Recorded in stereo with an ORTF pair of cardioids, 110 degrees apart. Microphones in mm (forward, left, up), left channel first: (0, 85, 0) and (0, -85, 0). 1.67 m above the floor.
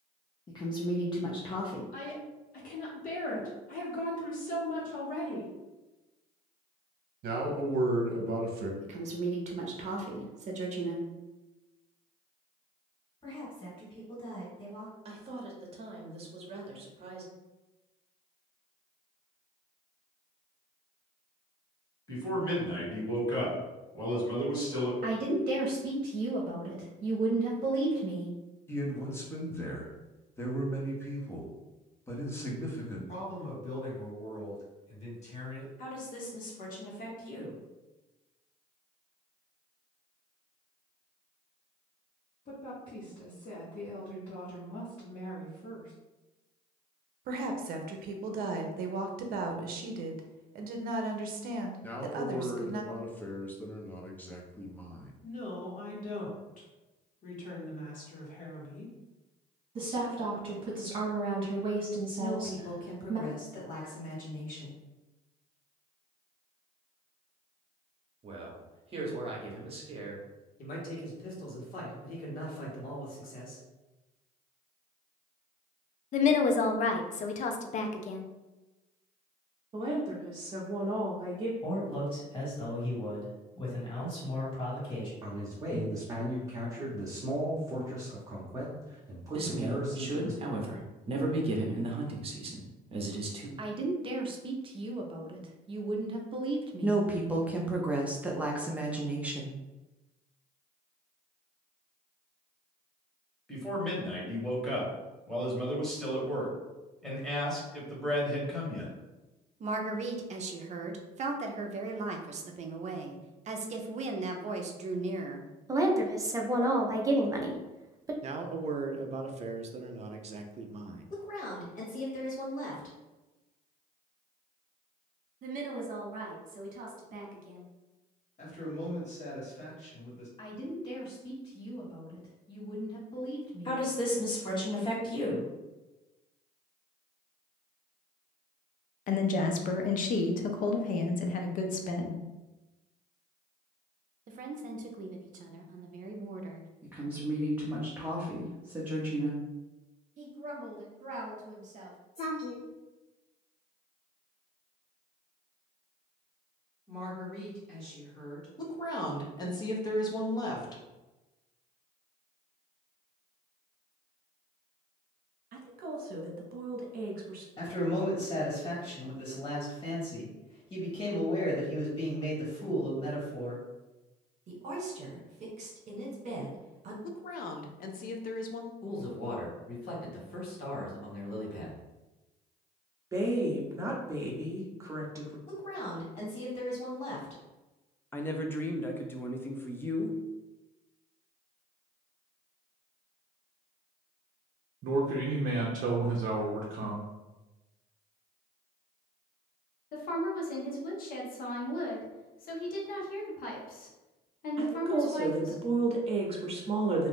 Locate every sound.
0.5 s a woman speaking: 25° left, 0.6 m
1.9 s a woman speaking: 55° left, 1.3 m
7.2 s a man speaking: 70° right, 0.8 m
8.8 s a woman speaking: 45° right, 0.8 m
13.2 s a woman speaking: 30° left, 1.9 m
15.1 s a woman speaking: 40° right, 1.0 m
22.1 s a man speaking: 25° left, 1.8 m
25.0 s a woman speaking: 55° right, 0.9 m
28.7 s a man speaking: 15° left, 0.9 m
33.1 s a man speaking: 40° left, 1.7 m
35.8 s a woman speaking: 55° left, 1.3 m
42.5 s a woman speaking: 45° left, 1.3 m
47.2 s a woman speaking: 65° right, 0.6 m
51.8 s a man speaking: 10° left, 0.7 m
55.2 s a woman speaking: 55° left, 1.3 m
59.8 s a woman speaking: 35° right, 1.4 m
62.2 s a woman speaking: 55° left, 1.5 m
68.2 s a man speaking: 40° right, 1.0 m
70.6 s a man speaking: 60° left, 1.3 m
76.1 s a woman speaking: 50° left, 0.5 m
79.7 s a woman speaking: 35° right, 0.7 m
81.6 s a man speaking: 30° left, 1.9 m
85.2 s a man speaking: 20° right, 0.9 m
89.3 s a man speaking: 35° right, 0.8 m
93.6 s a woman speaking: 30° right, 0.6 m
96.8 s a woman speaking: 10° right, 0.5 m
103.5 s a man speaking: straight ahead, 1.3 m
109.6 s a woman speaking: 45° right, 0.6 m
115.7 s a woman speaking: 20° right, 0.6 m
118.2 s a man speaking: 40° right, 0.5 m
121.1 s a woman speaking: 50° left, 1.5 m
125.4 s a woman speaking: 55° right, 1.1 m
128.4 s a man speaking: 45° left, 1.6 m
130.4 s a woman speaking: 35° left, 1.9 m
133.7 s a woman speaking: 30° left, 1.3 m
139.1 s a woman speaking: 55° left, 0.6 m
144.3 s a woman speaking: 55° right, 0.7 m
146.8 s a woman speaking: 10° right, 0.8 m
150.2 s a woman speaking: 50° right, 1.1 m
152.2 s a woman speaking: 40° left, 0.7 m
156.9 s a woman speaking: 5° left, 1.1 m
158.6 s a woman speaking: 25° left, 0.9 m
165.5 s a woman speaking: 60° right, 0.9 m
167.6 s a man speaking: 35° left, 1.9 m
174.5 s a woman speaking: 45° right, 1.3 m
177.0 s a woman speaking: 55° left, 0.6 m
178.8 s a man speaking: 65° left, 1.5 m
183.1 s a woman speaking: 20° right, 0.9 m
185.5 s a woman speaking: 35° left, 1.8 m
188.1 s a woman speaking: 15° left, 0.5 m
194.8 s a man speaking: 55° right, 0.6 m
199.9 s a woman speaking: 60° left, 0.9 m
204.6 s a woman speaking: 40° right, 0.9 m